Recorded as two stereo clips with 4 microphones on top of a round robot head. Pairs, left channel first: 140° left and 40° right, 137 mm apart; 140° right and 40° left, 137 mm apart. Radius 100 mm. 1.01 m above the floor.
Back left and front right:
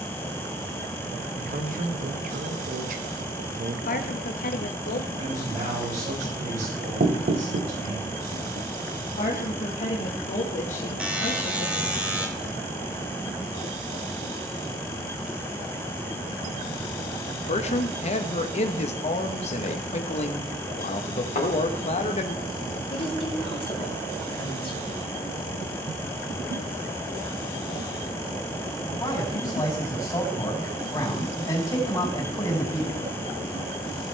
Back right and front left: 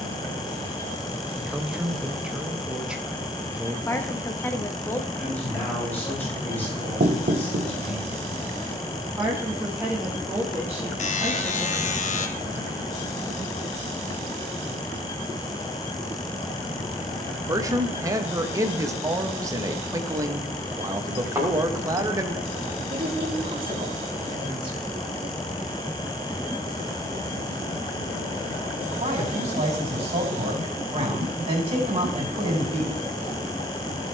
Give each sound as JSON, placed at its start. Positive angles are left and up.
{"t": 1.3, "sound": "a man speaking", "azimuth_deg": -45, "distance_m": 1.5}
{"t": 3.9, "sound": "a woman speaking", "azimuth_deg": 145, "distance_m": 1.2}
{"t": 5.2, "sound": "a woman speaking", "azimuth_deg": -65, "distance_m": 5.5}
{"t": 7.0, "sound": "knocking", "azimuth_deg": -5, "distance_m": 0.9}
{"t": 9.2, "sound": "a woman speaking", "azimuth_deg": 110, "distance_m": 1.7}
{"t": 11.0, "sound": "a buzzer", "azimuth_deg": -120, "distance_m": 1.4}
{"t": 17.5, "sound": "a man speaking", "azimuth_deg": 105, "distance_m": 1.1}
{"t": 21.4, "sound": "a thud", "azimuth_deg": 105, "distance_m": 3.0}
{"t": 22.9, "sound": "a woman speaking", "azimuth_deg": 90, "distance_m": 3.0}
{"t": 29.0, "sound": "a man speaking", "azimuth_deg": 80, "distance_m": 5.0}